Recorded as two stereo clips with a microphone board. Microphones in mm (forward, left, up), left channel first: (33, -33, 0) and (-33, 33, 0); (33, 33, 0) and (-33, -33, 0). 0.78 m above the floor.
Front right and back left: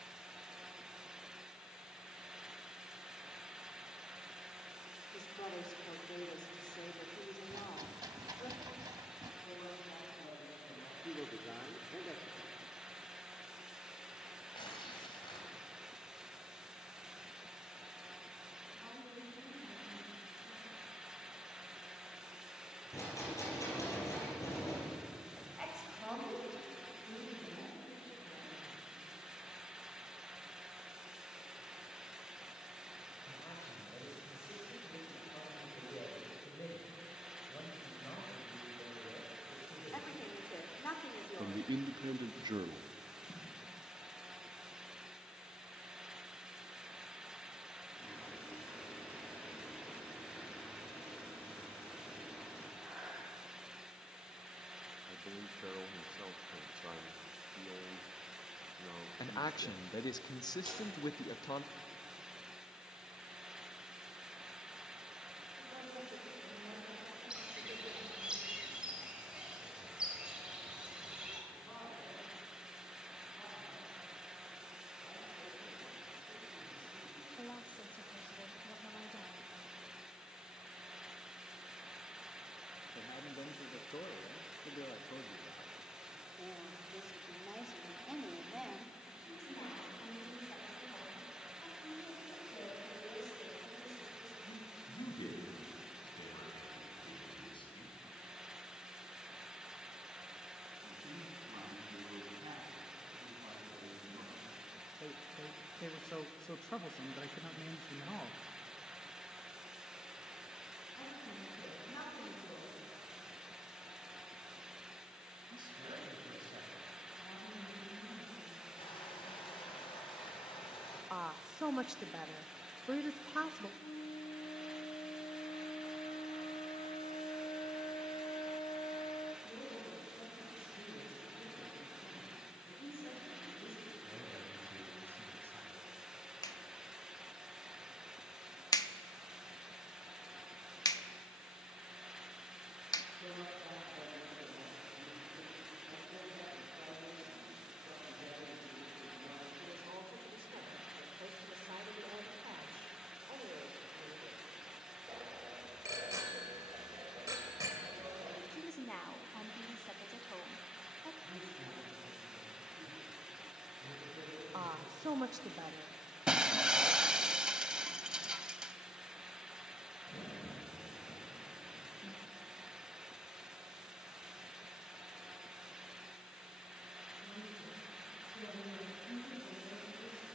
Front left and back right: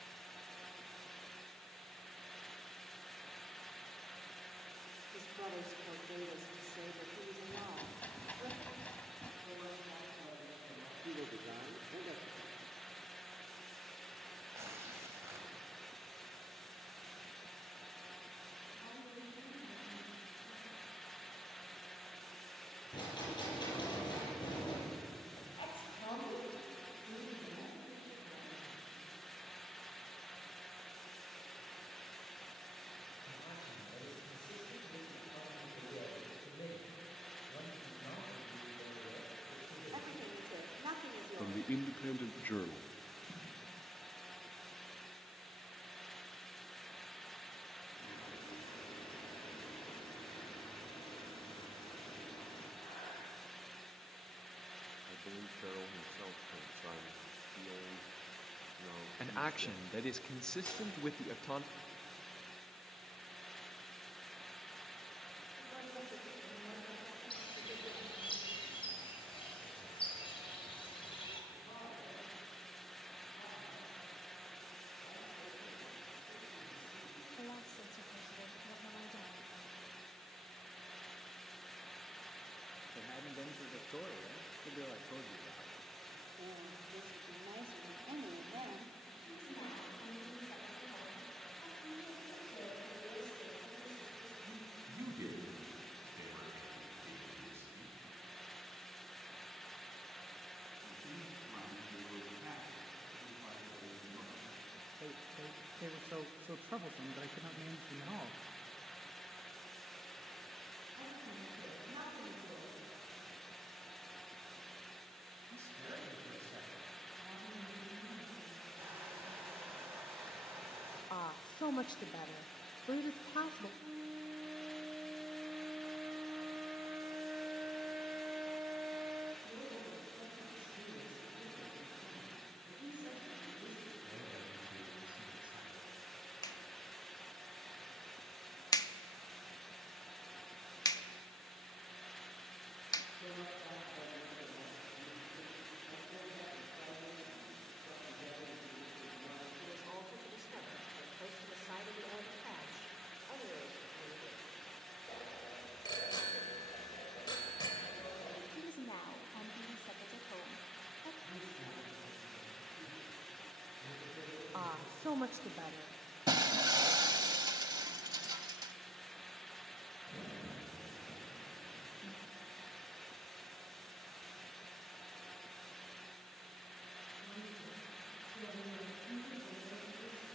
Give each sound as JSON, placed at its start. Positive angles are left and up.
{"t": 5.1, "sound": "a woman speaking", "azimuth_deg": -85, "distance_m": 2.5}
{"t": 7.5, "sound": "a rattle", "azimuth_deg": 115, "distance_m": 0.8}
{"t": 9.4, "sound": "a man speaking", "azimuth_deg": -60, "distance_m": 8.0}
{"t": 11.0, "sound": "a man speaking", "azimuth_deg": -125, "distance_m": 1.3}
{"t": 14.5, "sound": "tearing paper", "azimuth_deg": -75, "distance_m": 3.0}
{"t": 18.8, "sound": "a woman speaking", "azimuth_deg": 60, "distance_m": 6.5}
{"t": 22.9, "sound": "a rattle", "azimuth_deg": 10, "distance_m": 7.5}
{"t": 25.4, "sound": "a woman speaking", "azimuth_deg": 50, "distance_m": 4.5}
{"t": 27.0, "sound": "a woman speaking", "azimuth_deg": -35, "distance_m": 9.0}
{"t": 33.2, "sound": "a man speaking", "azimuth_deg": 15, "distance_m": 3.0}
{"t": 39.9, "sound": "a woman speaking", "azimuth_deg": -110, "distance_m": 2.0}
{"t": 41.4, "sound": "a man speaking", "azimuth_deg": 110, "distance_m": 0.6}
{"t": 43.2, "sound": "a thud", "azimuth_deg": -15, "distance_m": 7.0}
{"t": 48.0, "sound": "boiling", "azimuth_deg": 25, "distance_m": 4.5}
{"t": 52.8, "sound": "breathing", "azimuth_deg": 45, "distance_m": 9.0}
{"t": 55.1, "sound": "a man speaking", "azimuth_deg": -160, "distance_m": 0.8}
{"t": 59.2, "sound": "a man speaking", "azimuth_deg": -35, "distance_m": 0.5}
{"t": 60.6, "sound": "tearing paper", "azimuth_deg": 115, "distance_m": 6.5}
{"t": 65.6, "sound": "a woman speaking", "azimuth_deg": 140, "distance_m": 9.5}
{"t": 67.3, "sound": "a bird", "azimuth_deg": 55, "distance_m": 3.5}
{"t": 71.5, "sound": "a man speaking", "azimuth_deg": 30, "distance_m": 8.0}
{"t": 77.4, "sound": "a woman speaking", "azimuth_deg": 25, "distance_m": 1.2}
{"t": 83.0, "sound": "a man speaking", "azimuth_deg": -35, "distance_m": 0.9}
{"t": 86.1, "sound": "a woman speaking", "azimuth_deg": -140, "distance_m": 1.8}
{"t": 89.2, "sound": "a woman speaking", "azimuth_deg": 5, "distance_m": 6.0}
{"t": 94.4, "sound": "a man speaking", "azimuth_deg": -75, "distance_m": 5.5}
{"t": 100.8, "sound": "a man speaking", "azimuth_deg": 150, "distance_m": 6.5}
{"t": 105.0, "sound": "a man speaking", "azimuth_deg": -120, "distance_m": 0.8}
{"t": 111.0, "sound": "a woman speaking", "azimuth_deg": -100, "distance_m": 7.0}
{"t": 115.5, "sound": "a man speaking", "azimuth_deg": 165, "distance_m": 4.5}
{"t": 117.2, "sound": "a woman speaking", "azimuth_deg": -70, "distance_m": 5.5}
{"t": 118.8, "sound": "crushing", "azimuth_deg": -70, "distance_m": 4.0}
{"t": 121.1, "sound": "a woman speaking", "azimuth_deg": 50, "distance_m": 0.8}
{"t": 123.8, "sound": "a flute", "azimuth_deg": -60, "distance_m": 0.7}
{"t": 129.4, "sound": "a man speaking", "azimuth_deg": -60, "distance_m": 9.5}
{"t": 134.0, "sound": "a man speaking", "azimuth_deg": -160, "distance_m": 4.0}
{"t": 136.4, "sound": "a clap", "azimuth_deg": 0, "distance_m": 0.7}
{"t": 143.2, "sound": "a man speaking", "azimuth_deg": 115, "distance_m": 8.5}
{"t": 149.6, "sound": "a woman speaking", "azimuth_deg": 140, "distance_m": 2.5}
{"t": 155.1, "sound": "a bicycle bell", "azimuth_deg": 80, "distance_m": 2.5}
{"t": 158.5, "sound": "a woman speaking", "azimuth_deg": 35, "distance_m": 1.4}
{"t": 161.2, "sound": "a man speaking", "azimuth_deg": 125, "distance_m": 5.5}
{"t": 164.5, "sound": "a woman speaking", "azimuth_deg": 170, "distance_m": 0.9}
{"t": 166.3, "sound": "breaking glass", "azimuth_deg": -150, "distance_m": 0.8}
{"t": 170.1, "sound": "a crack", "azimuth_deg": -40, "distance_m": 8.0}
{"t": 172.0, "sound": "a snare drum", "azimuth_deg": 20, "distance_m": 9.0}
{"t": 177.2, "sound": "a woman speaking", "azimuth_deg": -30, "distance_m": 7.0}